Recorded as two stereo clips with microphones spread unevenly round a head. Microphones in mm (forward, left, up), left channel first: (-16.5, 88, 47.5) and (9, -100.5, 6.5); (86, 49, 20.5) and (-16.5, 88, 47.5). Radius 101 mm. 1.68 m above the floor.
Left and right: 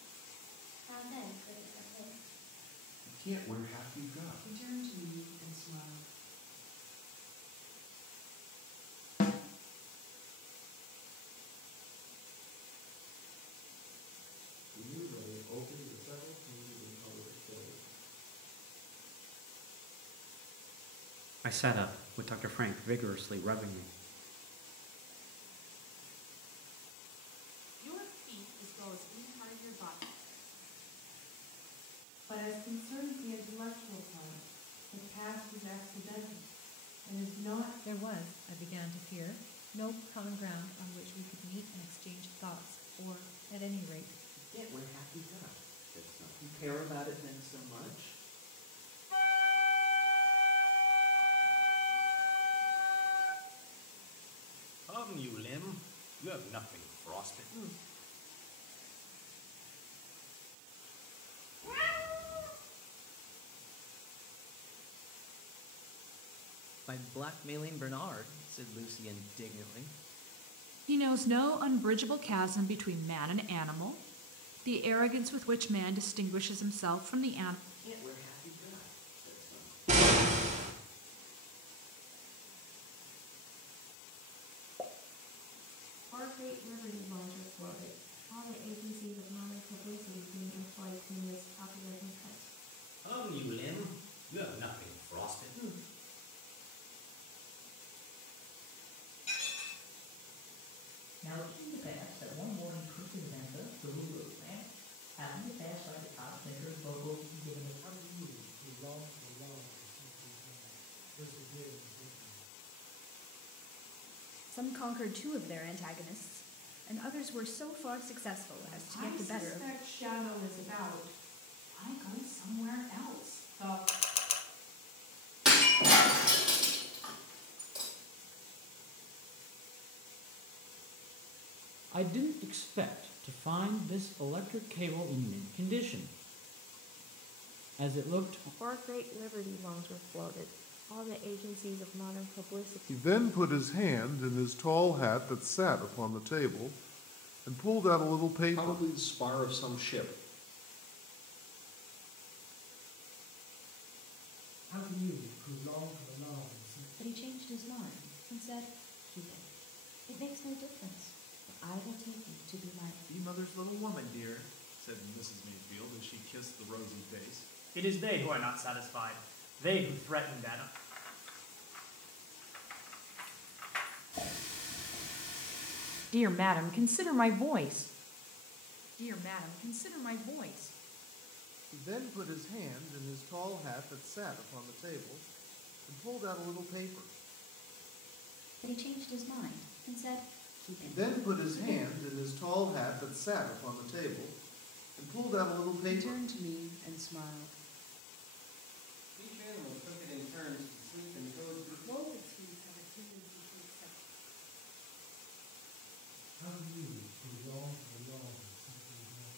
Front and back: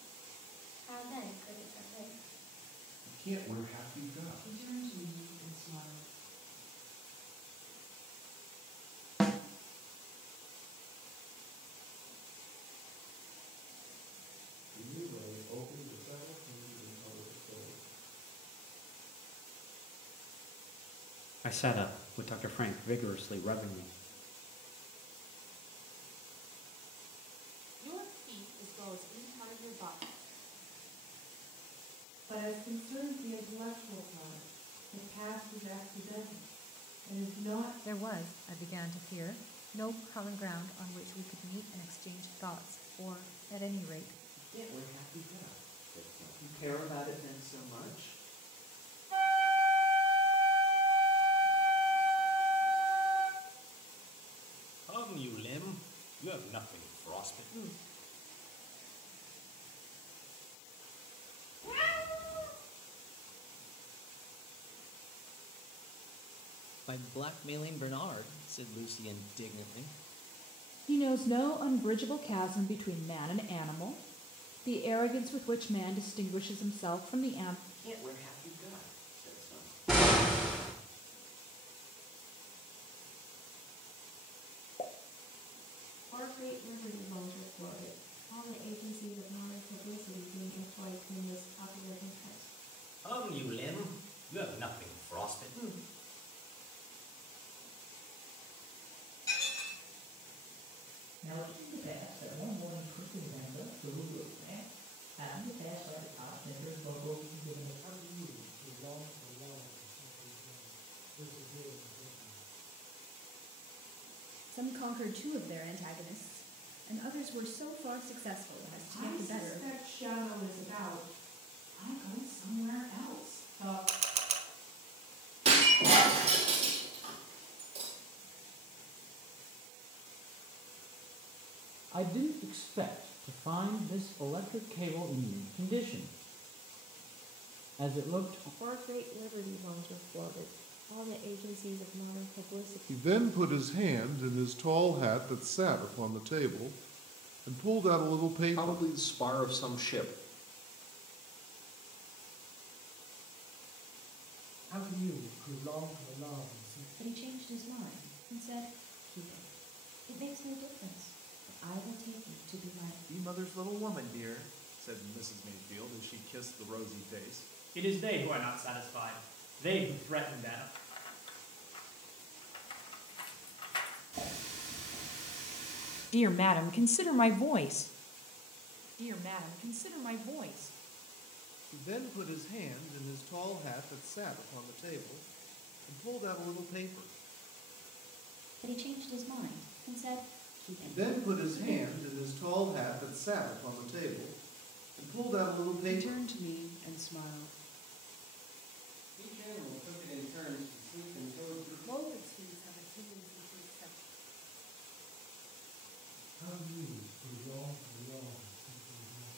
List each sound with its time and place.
0.9 s a woman speaking: 45° left, 5 m
3.0 s a man speaking: 165° left, 2 m
4.4 s a woman speaking: 145° right, 3 m
9.2 s a snare drum: 80° left, 0.9 m
14.8 s a man speaking: 170° left, 7 m
21.4 s a man speaking: 45° right, 0.7 m
27.8 s a woman speaking: 115° left, 2 m
30.0 s tapping: 140° left, 1.5 m
32.3 s a woman speaking: 170° left, 6 m
37.9 s a woman speaking: 45° left, 1.0 m
44.4 s a man speaking: 160° right, 1.5 m
46.4 s a woman speaking: 20° left, 2.5 m
49.1 s a flute: 150° left, 5 m
54.9 s a man speaking: 10° left, 1.1 m
61.6 s a cat meowing: 20° left, 5 m
66.9 s a man speaking: 15° left, 0.7 m
70.9 s a woman speaking: 90° right, 0.6 m
77.7 s a man speaking: 70° left, 5.5 m
79.9 s an explosion: 135° right, 1.4 m
84.8 s a pop: 5° left, 0.9 m
86.1 s a woman speaking: 15° left, 6 m
93.0 s a man speaking: 60° left, 4.5 m
99.3 s dishes clattering: 40° left, 6.5 m
101.2 s a man speaking: straight behind, 5 m
107.8 s a man speaking: 150° right, 4 m
114.5 s a woman speaking: straight behind, 1.2 m
118.6 s a woman speaking: 170° right, 6 m
123.9 s a camera shutter: 155° left, 1.0 m
125.5 s breaking glass: 175° right, 4 m
131.9 s a man speaking: 145° right, 0.7 m
138.6 s a woman speaking: 170° right, 0.8 m
142.9 s a man speaking: 170° left, 0.6 m
148.6 s a man speaking: 35° left, 1.5 m
154.7 s a man speaking: 65° left, 4.5 m
157.0 s a woman speaking: 160° left, 1.6 m
163.1 s a man speaking: 100° left, 1.5 m
167.8 s a man speaking: 160° right, 1.7 m
170.8 s keys jangling: 25° left, 0.8 m
174.1 s a running tap: 165° left, 7 m
176.1 s a woman speaking: straight ahead, 0.6 m
179.0 s a woman speaking: 140° left, 1.0 m
181.7 s a man speaking: 5° right, 0.9 m
188.6 s a woman speaking: 140° left, 1.6 m
190.8 s a man speaking: 165° left, 2 m
195.9 s a woman speaking: 10° right, 1.5 m
199.2 s a man speaking: 170° right, 4.5 m
201.8 s a woman speaking: 50° left, 2.5 m
206.4 s a man speaking: 140° right, 4.5 m